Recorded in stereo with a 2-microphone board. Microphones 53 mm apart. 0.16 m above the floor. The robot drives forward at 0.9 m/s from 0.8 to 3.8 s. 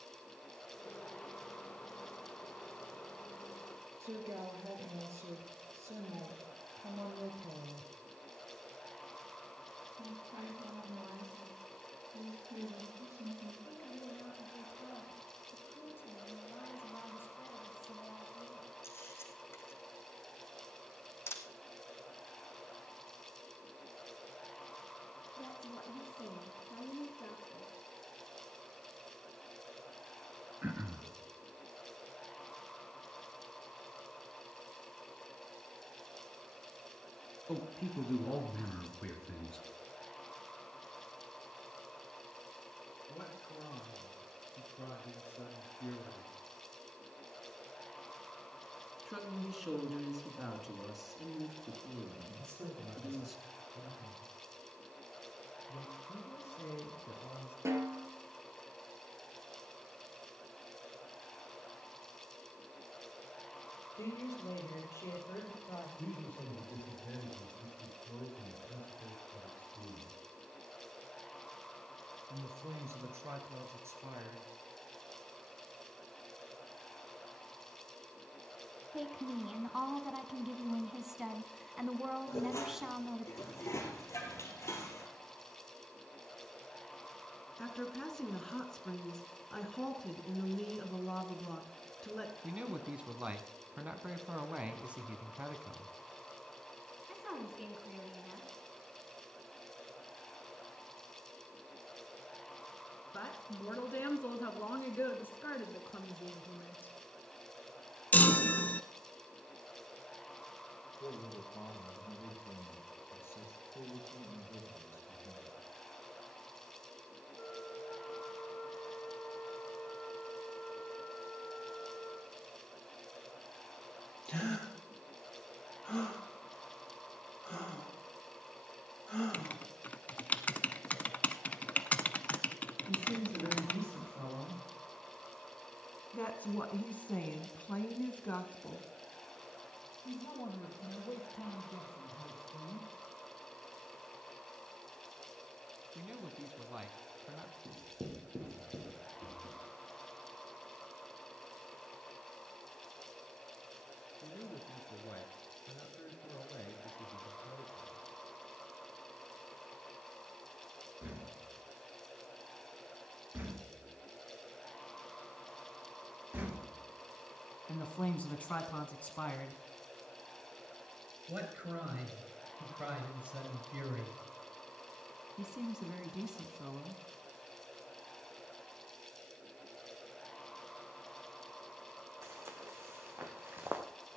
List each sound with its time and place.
4.0 s a woman speaking: 65° right (ahead or behind), 2.5 m
10.0 s a woman speaking: 85° right, 9.5 m
13.6 s a woman speaking: 50° left (ahead or behind), 3.5 m
18.8 s a camera shutter: 55° left (ahead or behind), 1.9 m
25.4 s a woman speaking: 35° left (ahead or behind), 1.5 m
30.6 s throat clearing: 40° right (ahead or behind), 1.2 m
37.5 s a man speaking: 10° left (ahead or behind), 1.5 m
43.1 s a man speaking: 35° left (ahead or behind), 3 m
49.0 s a woman speaking: 5° right (ahead or behind), 2 m
52.4 s a man speaking: 60° right (ahead or behind), 6.5 m
55.7 s a woman speaking: 50° left (ahead or behind), 3 m
57.6 s a snare drum: 65° right (ahead or behind), 1.4 m
63.9 s a woman speaking: 60° left (ahead or behind), 3.5 m
66.0 s a man speaking: 30° left (ahead or behind), 6 m
72.3 s a man speaking: 60° right (ahead or behind), 2 m
78.9 s a woman speaking: 10° right (ahead or behind), 1.0 m
82.3 s dishes clattering: 65° left (ahead or behind), 2.5 m
87.6 s a woman speaking: 10° left (ahead or behind), 1.6 m
92.4 s a man speaking: 25° right (ahead or behind), 1.1 m
97.1 s a woman speaking: 10° right (ahead or behind), 1.7 m
103.1 s a woman speaking: 40° left (ahead or behind), 1.5 m
108.1 s a chime: 30° left (ahead or behind), 0.6 m
111.0 s a man speaking: 50° left (ahead or behind), 3 m
117.4 s a flute: 30° left (ahead or behind), 2.0 m
124.2 s a gasp: 15° left (ahead or behind), 4.5 m
129.3 s writing: 30° left (ahead or behind), 0.5 m
132.9 s a woman speaking: 50° right (ahead or behind), 9 m
136.1 s a woman speaking: 30° left (ahead or behind), 1.3 m
140.1 s a man speaking: 65° left (ahead or behind), 3 m
145.9 s a man speaking: 15° right (ahead or behind), 1.0 m
147.7 s writing: 65° right (ahead or behind), 4 m
154.2 s a man speaking: 50° left (ahead or behind), 2.5 m
161.0 s knocking: 45° right (ahead or behind), 2 m
167.7 s a man speaking: 25° left (ahead or behind), 1.1 m
171.3 s a man speaking: 25° right (ahead or behind), 2.5 m
175.4 s a woman speaking: 15° right (ahead or behind), 1.0 m
182.2 s footsteps: 55° right (ahead or behind), 3 m; by 183.8 s 40° right (ahead or behind), 1.7 m